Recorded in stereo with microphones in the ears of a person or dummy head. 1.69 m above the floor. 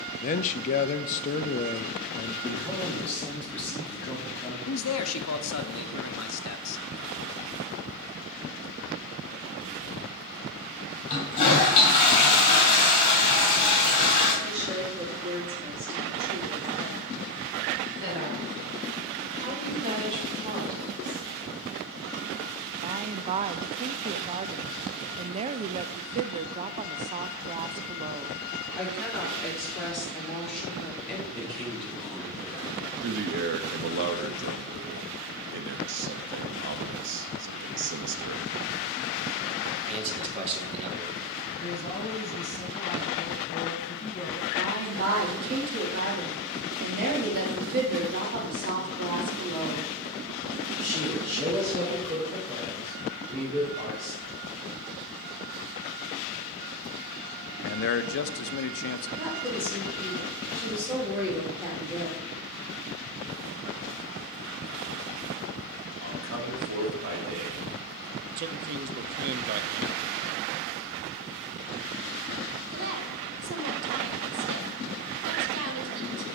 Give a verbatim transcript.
Then she gathered stern away, and behold, the sons received the coat of coming. Who's there? She called suddenly, hearing my steps. By the Kingfield garden, and there he let the fiddler drop on the soft grass below. I cannot express emotion or anything. It came to me. Through the air came a louder drum. In it something ominous, something sinister. Answer this question with another. There is always a simple idea or by and by the Kingfield garden, and there he let the fiddler drop on the soft grass below. She would show us what we could for friends. We with arts. And there are just as many chances. That couldn't seem to be. She was so worried about that day. I'll come forth by day. Certain things were planned by him.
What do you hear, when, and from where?
0.2 s a man speaking: 40° left (ahead or behind), 0.7 m
2.4 s a man speaking: 10° left (ahead or behind), 4 m
4.7 s a man speaking: 85° left, 1.0 m
11.1 s a toilet flushing: 25° left (ahead or behind), 3.5 m
14.4 s a woman speaking: 35° right (ahead or behind), 5.5 m
18.0 s a woman speaking: 25° right (ahead or behind), 5.5 m
22.8 s a woman speaking: 35° right (ahead or behind), 0.6 m
28.8 s a woman speaking: centre (ahead or behind), 4.5 m
31.3 s a man speaking: 25° right (ahead or behind), 5.5 m
33.0 s a man speaking: 55° right (ahead or behind), 0.9 m
39.9 s a man speaking: 35° right (ahead or behind), 1.7 m
41.6 s a man speaking: 30° left (ahead or behind), 1.7 m
44.6 s a woman speaking: 55° right (ahead or behind), 3.5 m
50.7 s a man speaking: 35° right (ahead or behind), 5 m
57.6 s a man speaking: 65° left (ahead or behind), 0.6 m
59.2 s a woman speaking: 15° right (ahead or behind), 4 m
66.0 s a man speaking: 80° right, 3 m
68.4 s a man speaking: 50° right (ahead or behind), 0.7 m
72.7 s a woman speaking: 75° right (ahead or behind), 1.7 m